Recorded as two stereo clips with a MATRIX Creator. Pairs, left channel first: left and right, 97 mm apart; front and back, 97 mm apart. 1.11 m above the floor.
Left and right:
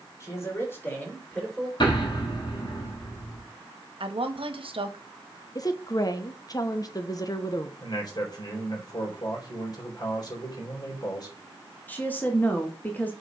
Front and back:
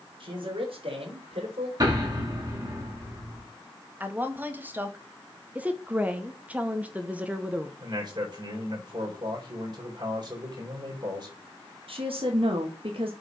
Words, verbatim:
She is a rich dame, pitiful. And one pint of stock. Is it grey? Challenged the visitor with a... The next afternoon, at four o'clock, he went to the palace of the King of Naples. She has said no, because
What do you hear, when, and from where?
0.2 s a man speaking: 150° left, 4 m; by 1.7 s 175° left, 3 m
1.8 s an explosion: 130° left, 4 m
4.0 s a woman speaking: 110° right, 1.5 m
5.5 s a woman speaking: 110° left, 0.8 m
7.8 s a man speaking: 135° left, 4 m
11.9 s a woman speaking: 160° left, 1.5 m